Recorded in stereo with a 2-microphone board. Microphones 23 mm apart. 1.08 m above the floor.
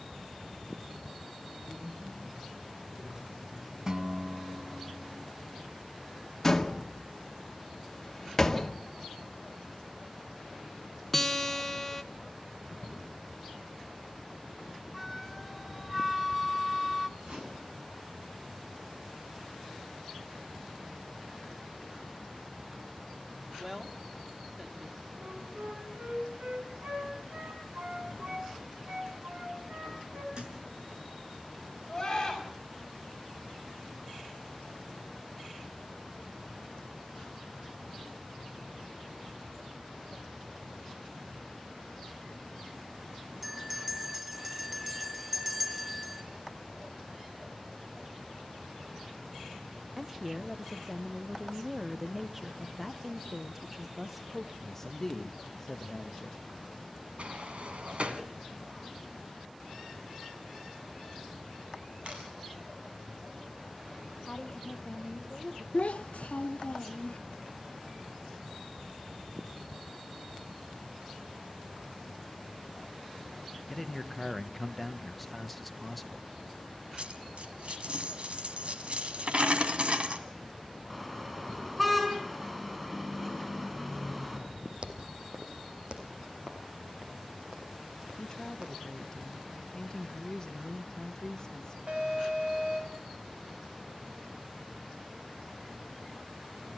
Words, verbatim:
Well, thank you. And here, let us examine a little nearer the nature of that influence which is thus potent. Yes, indeed, said the manager. Patty and her family were pretending. Get in your car and come down here as fast as possible. He traveled a great deal, painting views in many countries and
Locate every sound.
1.6 s a man speaking: 25° right (ahead or behind), 8.5 m; by 3.8 s 15° right (ahead or behind), 7.5 m
3.9 s a guitar: 30° right (ahead or behind), 1.6 m
6.4 s a door slam: 15° left (ahead or behind), 1.5 m
11.1 s a guitar: 10° left (ahead or behind), 1.2 m
14.9 s a flute: 10° right (ahead or behind), 0.8 m
17.2 s a whoosh: 45° right (ahead or behind), 8.5 m
23.6 s a woman speaking: 15° right (ahead or behind), 2 m
25.2 s a flute: 65° right (ahead or behind), 5 m
30.4 s a thud: 40° right (ahead or behind), 5.5 m
31.9 s a scream: 5° left (ahead or behind), 6 m
43.4 s a bell: 10° right (ahead or behind), 2.5 m
50.0 s a woman speaking: 5° right (ahead or behind), 0.7 m
54.6 s a man speaking: 15° left (ahead or behind), 1.1 m
57.2 s a sliding door: 65° right (ahead or behind), 2 m
62.0 s a camera shutter: 60° right (ahead or behind), 8.5 m
64.2 s a woman speaking: 40° left (ahead or behind), 1.1 m
65.7 s a child speaking: 60° left (ahead or behind), 0.7 m
73.7 s a man speaking: 5° left (ahead or behind), 1.1 m
77.0 s a dropped coin: 60° right (ahead or behind), 1.8 m
80.9 s a car horn: 5° right (ahead or behind), 6.5 m
84.8 s footsteps: 55° right (ahead or behind), 1.8 m; by 89.2 s 45° right (ahead or behind), 8 m
88.2 s a woman speaking: 30° left (ahead or behind), 0.7 m
91.9 s an alarm: 55° right (ahead or behind), 6 m